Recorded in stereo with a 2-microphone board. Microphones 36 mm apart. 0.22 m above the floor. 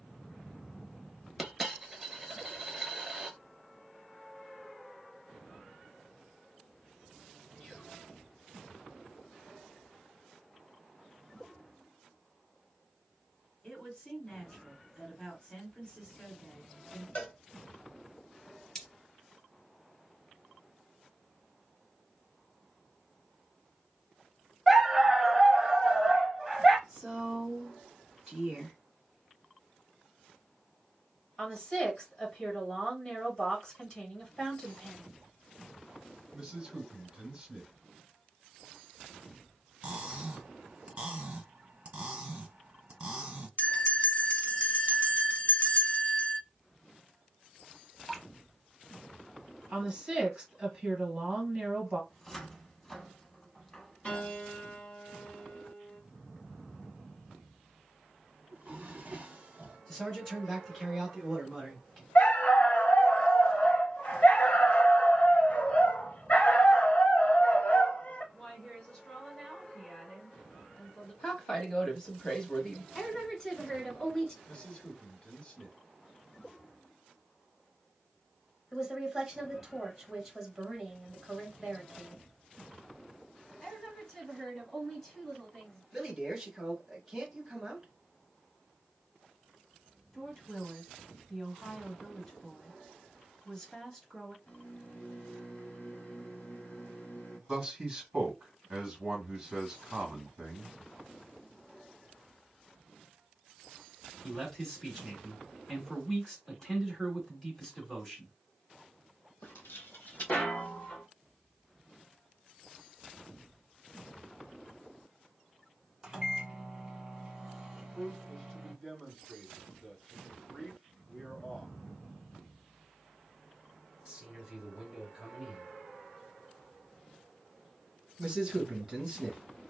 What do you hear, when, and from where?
1.4 s a dropped coin: 5° right (ahead or behind), 0.8 m
7.6 s whispering: 30° left (ahead or behind), 1.8 m
13.6 s a woman speaking: 30° left (ahead or behind), 1.8 m
17.1 s a cowbell: 40° left (ahead or behind), 1.1 m
18.8 s cutlery clinking: 20° left (ahead or behind), 0.7 m
24.7 s a dog barking: 5° right (ahead or behind), 0.5 m
26.9 s a woman speaking: 5° left (ahead or behind), 1.6 m
31.4 s a woman speaking: 25° left (ahead or behind), 1.6 m
36.3 s a man speaking: 30° right (ahead or behind), 1.6 m
39.8 s cutlery clinking: 35° right (ahead or behind), 1.3 m
43.6 s a bell: 50° left (ahead or behind), 1.2 m
48.1 s dripping: centre (ahead or behind), 0.5 m
49.7 s a woman speaking: 25° right (ahead or behind), 1.4 m
52.1 s a cupboard door: 15° left (ahead or behind), 0.6 m
54.0 s a piano: 35° left (ahead or behind), 0.7 m
58.5 s a drawer: 45° right (ahead or behind), 1.1 m
59.9 s a man speaking: 15° left (ahead or behind), 1.5 m
62.1 s a dog barking: 45° left (ahead or behind), 0.5 m
68.3 s a woman speaking: 20° left (ahead or behind), 1.6 m
71.2 s a woman speaking: 20° left (ahead or behind), 0.9 m
73.0 s a woman speaking: 10° left (ahead or behind), 1.0 m
74.5 s a man speaking: 30° left (ahead or behind), 1.3 m
78.7 s a woman speaking: 5° right (ahead or behind), 1.2 m
83.6 s a woman speaking: 15° left (ahead or behind), 1.4 m
85.9 s a man speaking: centre (ahead or behind), 1.1 m
90.1 s a woman speaking: 10° left (ahead or behind), 1.0 m
94.5 s a microwave: 45° left (ahead or behind), 1.2 m
97.5 s a man speaking: 20° right (ahead or behind), 1.8 m
104.2 s a man speaking: 15° left (ahead or behind), 1.5 m
109.4 s footsteps: 65° left (ahead or behind), 0.6 m; by 111.0 s 45° left (ahead or behind), 1.0 m
116.0 s a microwave: 20° right (ahead or behind), 0.9 m
117.7 s a man speaking: 25° left (ahead or behind), 1.4 m
124.0 s a man speaking: 20° right (ahead or behind), 1.5 m
128.2 s a man speaking: 25° right (ahead or behind), 1.8 m